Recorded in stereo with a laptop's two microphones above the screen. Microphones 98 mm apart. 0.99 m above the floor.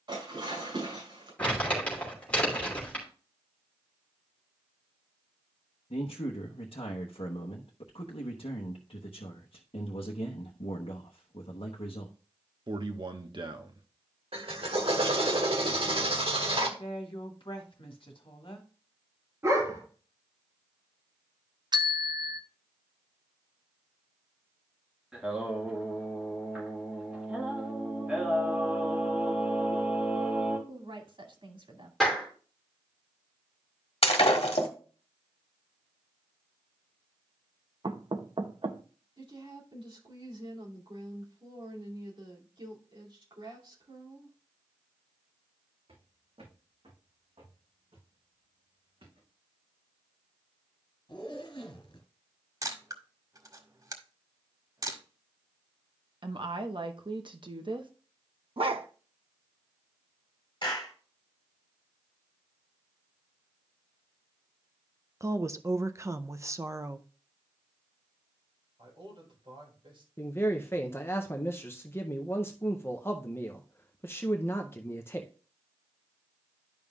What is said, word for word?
The intruder retired for a moment, but quickly returned to the charge, and was again warned off, with a like result. Forty-one down. Spare your breath, Mister Toller. Hello. Hello. Hello. We'll write such things for them. Did you happen to squeeze in on the ground floor in any of the gilt-edged graphs, Colonel? Am I likely to do this? Paul was overcome with sorrow. I ordered the five best. Being very faint, I asked my mistress to give me one spoonful of the meal, but she would not give me a taste.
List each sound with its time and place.
0.1 s dishes clattering: 50° right (ahead or behind), 6.5 m
1.4 s crumpling: 10° left (ahead or behind), 2.5 m
5.9 s a man speaking: 65° left (ahead or behind), 0.9 m
12.7 s a man speaking: 50° right (ahead or behind), 1.1 m
14.3 s a drill: 70° right (ahead or behind), 1.2 m
16.8 s a woman speaking: 60° left (ahead or behind), 1.6 m
19.4 s a dog barking: 30° right (ahead or behind), 4 m
21.7 s a bell: 50° right (ahead or behind), 0.7 m
25.1 s singing: 10° right (ahead or behind), 1.7 m
30.7 s a woman speaking: 60° right (ahead or behind), 2.5 m
32.0 s a clap: 5° left (ahead or behind), 3 m
34.0 s breaking glass: 80° left, 1.4 m
37.8 s knocking: 55° right (ahead or behind), 0.6 m
39.2 s a woman speaking: 55° right (ahead or behind), 2.5 m
45.9 s footsteps: 75° right (ahead or behind), 3.5 m; by 49.3 s 60° right (ahead or behind), 4.5 m
51.1 s a zipper: 50° left (ahead or behind), 1.9 m
52.6 s a camera shutter: 40° right (ahead or behind), 1.7 m
56.2 s a woman speaking: 55° right (ahead or behind), 1.0 m
58.6 s a dog barking: 65° right (ahead or behind), 0.8 m
60.6 s a clap: 50° left (ahead or behind), 1.8 m
65.2 s a woman speaking: 30° right (ahead or behind), 0.5 m
68.8 s a man speaking: 60° right (ahead or behind), 4 m
70.2 s a man speaking: 25° left (ahead or behind), 0.6 m